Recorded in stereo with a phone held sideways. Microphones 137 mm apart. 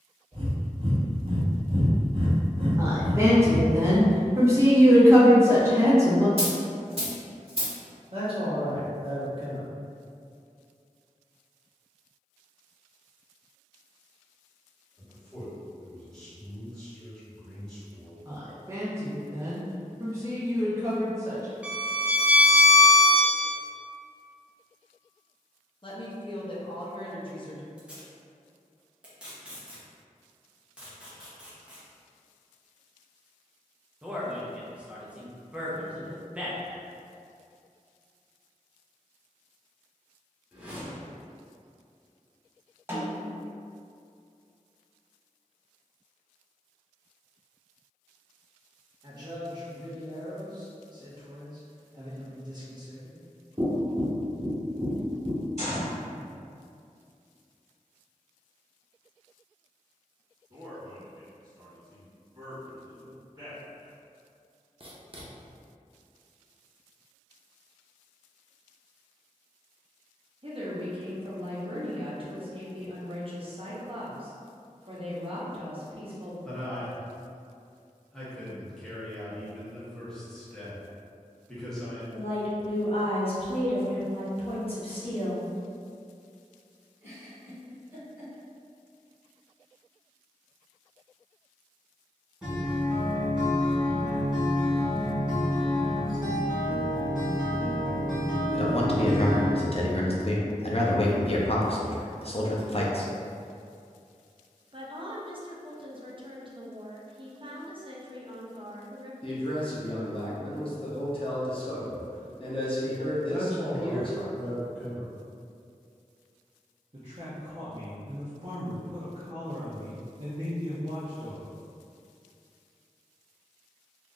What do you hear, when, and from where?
0.3 s breathing: 40° right (ahead or behind), 1.2 m
2.8 s a woman speaking: 20° right (ahead or behind), 0.7 m
6.4 s a dropped coin: 45° right (ahead or behind), 1.1 m
8.1 s a man speaking: 45° right (ahead or behind), 1.1 m
15.0 s a man speaking: 5° left (ahead or behind), 1.9 m
18.2 s a woman speaking: 20° right (ahead or behind), 0.7 m
21.6 s a violin: 10° right (ahead or behind), 0.6 m
25.8 s a woman speaking: 40° left (ahead or behind), 0.8 m
27.8 s tape being pulled: 5° right (ahead or behind), 1.0 m
34.0 s a man speaking: 10° right (ahead or behind), 0.7 m
40.5 s a whoosh: 10° right (ahead or behind), 0.8 m
42.9 s a snare drum: 15° right (ahead or behind), 0.9 m
49.0 s a man speaking: 30° right (ahead or behind), 0.9 m
53.6 s tapping: 40° right (ahead or behind), 1.0 m
55.6 s a gunshot: 55° left (ahead or behind), 1.9 m
60.5 s a man speaking: 30° right (ahead or behind), 1.7 m
64.8 s writing: 40° right (ahead or behind), 0.6 m
70.4 s a woman speaking: 40° right (ahead or behind), 1.0 m
76.5 s a man speaking: 5° left (ahead or behind), 1.1 m
82.1 s a woman speaking: 45° left (ahead or behind), 1.1 m
87.0 s a giggle: 20° right (ahead or behind), 1.4 m
92.4 s a guitar: 5° right (ahead or behind), 1.5 m
98.5 s a man speaking: 45° left (ahead or behind), 0.6 m
104.7 s a woman speaking: 40° right (ahead or behind), 0.6 m
109.2 s a man speaking: 40° left (ahead or behind), 0.8 m
113.3 s a man speaking: 10° right (ahead or behind), 1.8 m
116.9 s a man speaking: 45° right (ahead or behind), 0.7 m